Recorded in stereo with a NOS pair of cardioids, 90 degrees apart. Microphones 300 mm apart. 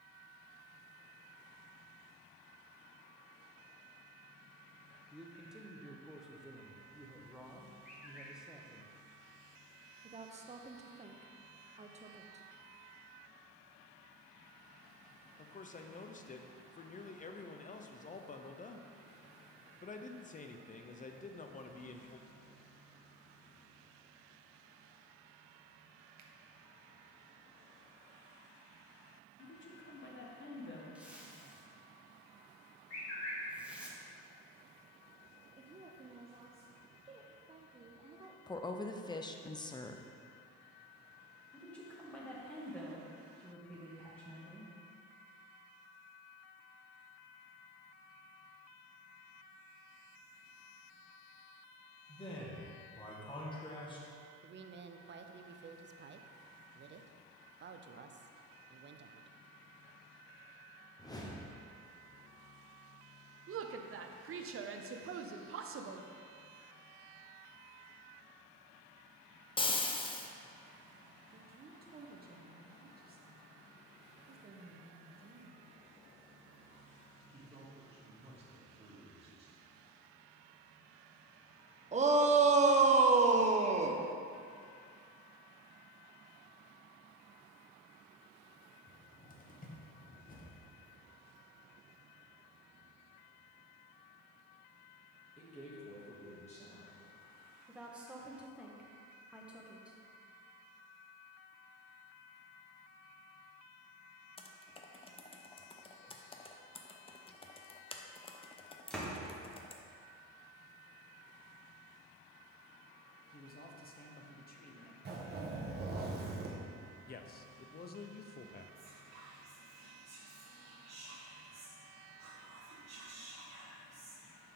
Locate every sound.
5.1 s a man speaking: straight ahead, 0.9 m
7.8 s a bird: 30° left, 1.6 m
10.0 s a woman speaking: 25° right, 0.7 m
15.4 s a man speaking: 25° left, 0.6 m
26.2 s a finger snap: 70° right, 0.8 m
29.4 s a woman speaking: 40° left, 1.4 m
30.9 s a zipper: 5° right, 1.0 m
32.9 s a bird: 55° left, 2.5 m
35.6 s a woman speaking: 20° right, 0.6 m
38.5 s a woman speaking: 15° left, 0.6 m
41.5 s a woman speaking: 5° left, 2.0 m
52.1 s a man speaking: 15° left, 1.5 m
54.4 s a woman speaking: 35° right, 0.6 m
61.0 s a whoosh: 15° left, 0.9 m
63.5 s a woman speaking: 45° right, 0.7 m
69.6 s frying: 15° left, 0.6 m
71.3 s a woman speaking: 30° right, 1.0 m
77.3 s a man speaking: 20° right, 2 m
81.9 s a shout: 25° right, 0.8 m
88.9 s a cupboard door: 30° left, 1.1 m
95.4 s a man speaking: 20° left, 2.5 m
97.7 s a woman speaking: 5° right, 1.2 m
104.4 s typing on a keyboard: 20° left, 0.6 m
108.9 s a door slam: 5° left, 1.4 m
113.3 s a man speaking: 30° left, 1.0 m
115.0 s a zipper: 35° right, 1.3 m
117.1 s a man speaking: 30° left, 0.6 m
118.8 s whispering: 60° right, 1.2 m